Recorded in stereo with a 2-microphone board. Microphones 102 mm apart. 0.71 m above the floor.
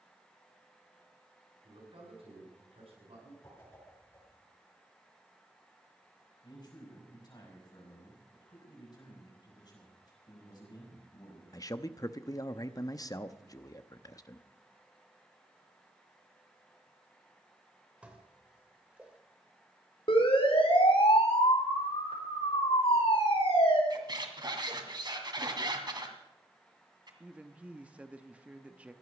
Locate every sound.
1.6 s a man speaking: 70° right (ahead or behind), 8.5 m
3.4 s a whoosh: 25° left (ahead or behind), 6.5 m
6.4 s a man speaking: 45° left (ahead or behind), 5.5 m
11.5 s a man speaking: 35° left (ahead or behind), 0.7 m
18.0 s dishes clattering: 15° right (ahead or behind), 2 m
20.1 s a siren: 60° left (ahead or behind), 3 m; by 23.8 s 70° left (ahead or behind), 4.5 m
23.9 s a squeak: 45° right (ahead or behind), 2 m
27.2 s a woman speaking: 15° right (ahead or behind), 0.9 m